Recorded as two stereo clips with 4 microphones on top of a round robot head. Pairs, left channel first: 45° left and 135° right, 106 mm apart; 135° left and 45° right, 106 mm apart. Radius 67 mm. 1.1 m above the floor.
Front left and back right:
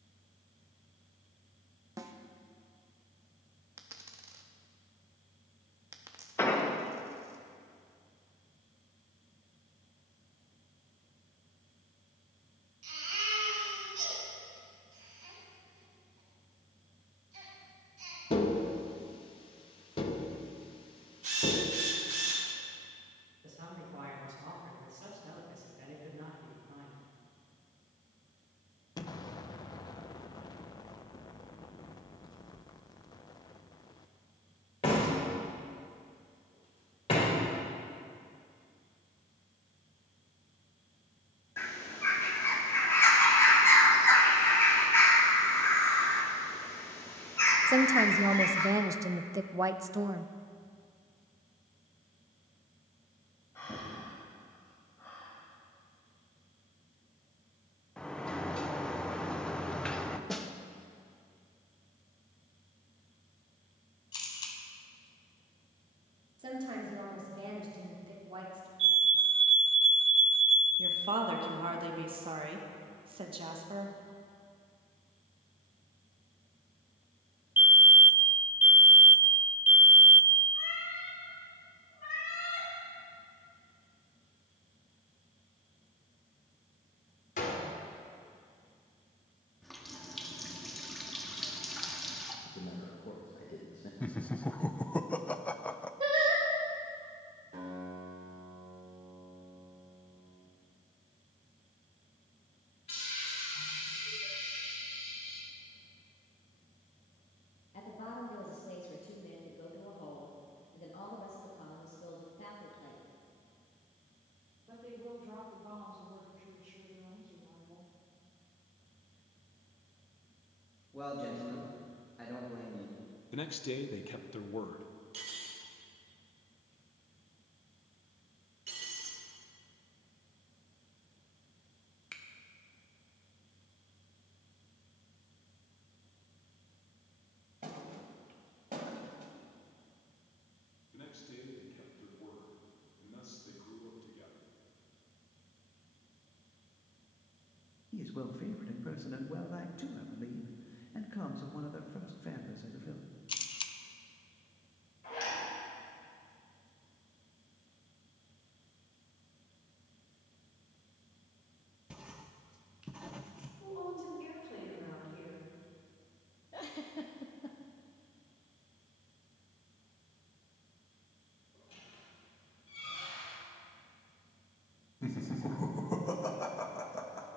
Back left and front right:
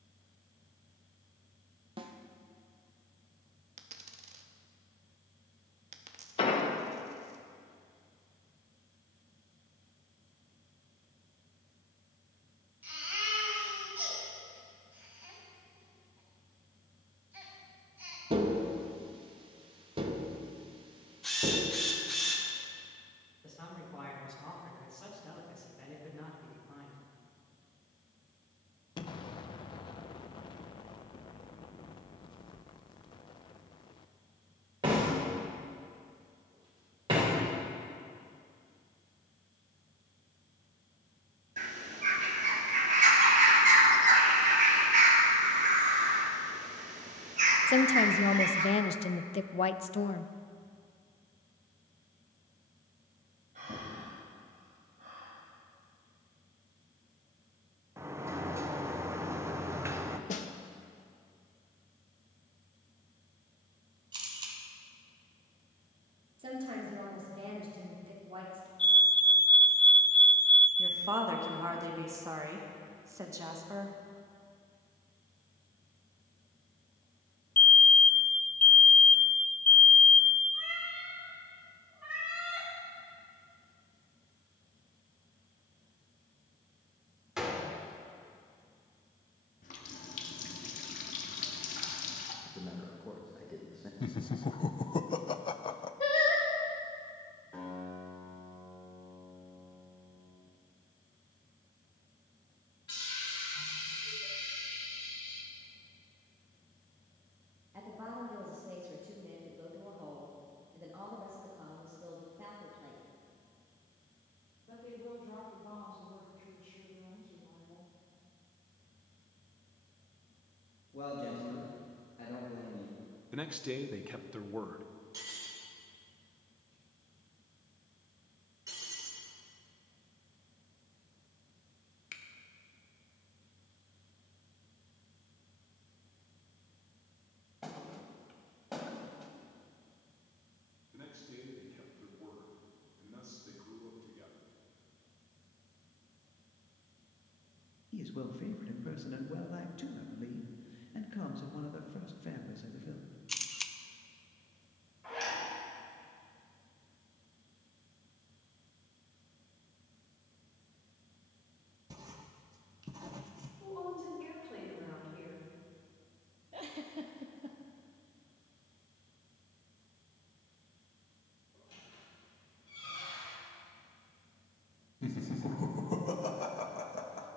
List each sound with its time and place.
2.0 s a snare drum: 75° right, 1.0 m
3.8 s a dropped coin: 70° right, 0.7 m
6.4 s an explosion: 110° left, 1.3 m
12.8 s a baby crying: 115° right, 5.5 m
18.3 s tapping: straight ahead, 0.8 m
21.2 s a drill: 135° right, 3 m
23.4 s a man speaking: 140° right, 3.5 m
29.0 s an explosion: 95° left, 0.5 m
34.8 s a door slam: 5° left, 3.5 m
41.6 s a bird: 25° right, 1.2 m
47.7 s a woman speaking: 165° left, 0.5 m
53.5 s breathing: 25° right, 2.5 m
58.0 s a sliding door: 25° right, 0.8 m
60.3 s a snare drum: 130° left, 0.9 m
64.1 s a camera shutter: straight ahead, 1.3 m
66.4 s a woman speaking: 85° right, 2.5 m
68.8 s a fire alarm: 145° right, 3 m
70.8 s a woman speaking: 105° right, 1.5 m
77.6 s a fire alarm: straight behind, 1.0 m
80.5 s a cat meowing: 30° left, 4.5 m
87.4 s a gunshot: 40° left, 1.7 m
89.6 s a running tap: 135° left, 1.2 m
92.5 s a man speaking: 50° left, 1.3 m
94.0 s laughter: 120° left, 0.6 m
96.0 s singing: straight behind, 2.5 m
97.5 s a guitar: 150° right, 3.5 m
102.9 s a dropped coin: 80° left, 4 m
107.7 s a woman speaking: 25° left, 1.5 m
114.7 s a woman speaking: 160° left, 2.5 m
120.9 s a man speaking: 130° left, 2 m
123.3 s a man speaking: 35° left, 0.7 m
125.1 s cutlery clinking: 105° right, 2.0 m
132.1 s a finger snap: 125° left, 1.1 m
137.6 s a thud: 135° right, 1.3 m
140.9 s a man speaking: 20° left, 3 m
147.9 s a man speaking: 115° left, 1.3 m
153.3 s a camera shutter: 50° left, 0.7 m
155.0 s a zipper: 45° left, 5 m
161.9 s writing: 60° right, 0.6 m
163.6 s a woman speaking: 55° left, 5.5 m
166.5 s a giggle: 10° right, 0.8 m
171.5 s a squeak: 85° left, 4 m
175.0 s laughter: 110° left, 1.5 m